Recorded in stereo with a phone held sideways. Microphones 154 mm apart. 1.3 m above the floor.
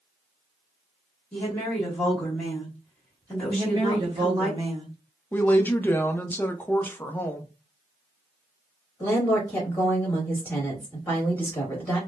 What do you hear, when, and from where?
1.3 s a woman speaking: 10° left (ahead or behind), 1.7 m
3.5 s a woman speaking: 30° right (ahead or behind), 1.2 m
5.3 s a woman speaking: 15° left (ahead or behind), 0.5 m
9.0 s a woman speaking: 15° left (ahead or behind), 1.7 m